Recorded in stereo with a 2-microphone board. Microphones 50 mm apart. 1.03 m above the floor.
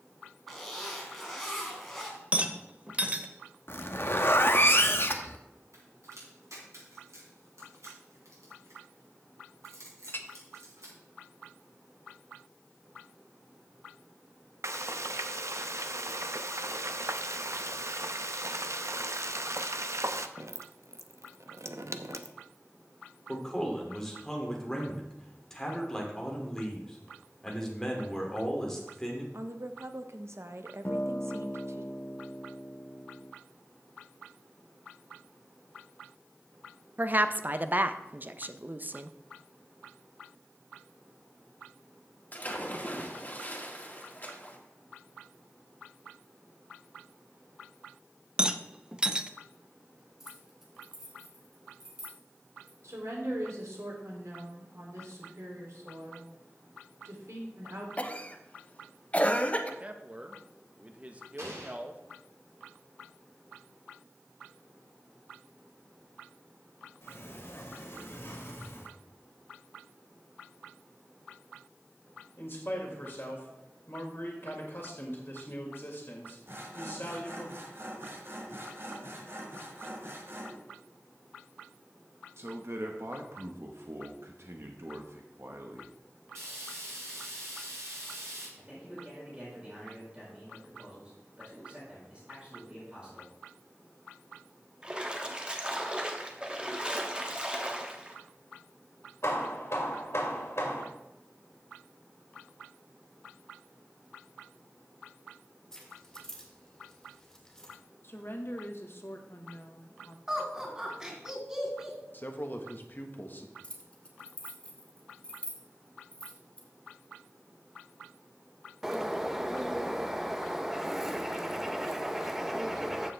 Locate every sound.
0.5 s a zipper: 5° left (ahead or behind), 3 m
2.3 s a rattle: 25° right (ahead or behind), 0.8 m
3.7 s a zipper: 50° left (ahead or behind), 0.8 m
5.7 s a crack: 80° right, 5 m
10.1 s a clink: 45° left (ahead or behind), 0.7 m
14.6 s frying: 70° right (ahead or behind), 0.6 m
20.4 s dripping: 75° right (ahead or behind), 0.6 m
23.3 s a man speaking: 10° left (ahead or behind), 2.5 m
29.3 s a woman speaking: 60° right (ahead or behind), 0.9 m
30.9 s a guitar: 35° left (ahead or behind), 0.5 m
37.0 s a woman speaking: 40° right (ahead or behind), 0.6 m
42.3 s a splash: 35° left (ahead or behind), 1.6 m
48.4 s a rattle: 15° right (ahead or behind), 0.5 m
50.2 s keys jangling: 10° right (ahead or behind), 3 m
52.8 s a woman speaking: 85° right, 3 m
58.0 s a cough: 30° left (ahead or behind), 0.9 m
59.8 s a man speaking: 25° right (ahead or behind), 1.0 m
61.4 s an explosion: 80° right, 4 m
67.0 s a sliding door: 55° left (ahead or behind), 2 m
72.4 s a man speaking: 50° left (ahead or behind), 1.9 m
76.5 s sawing: 50° right (ahead or behind), 1.7 m
82.4 s a man speaking: 60° right (ahead or behind), 1.1 m
86.3 s frying: 70° right (ahead or behind), 6 m
88.6 s a man speaking: 20° right (ahead or behind), 4.5 m
94.8 s a splash: 20° right (ahead or behind), 1.1 m
99.2 s hammering: 60° left (ahead or behind), 1.9 m
105.7 s keys jangling: 10° left (ahead or behind), 1.9 m
108.0 s a woman speaking: 50° left (ahead or behind), 1.3 m
110.3 s laughter: 15° right (ahead or behind), 3 m
112.1 s a man speaking: 40° left (ahead or behind), 1.3 m
113.6 s keys jangling: 25° left (ahead or behind), 1.7 m
118.8 s a bird: 10° right (ahead or behind), 0.7 m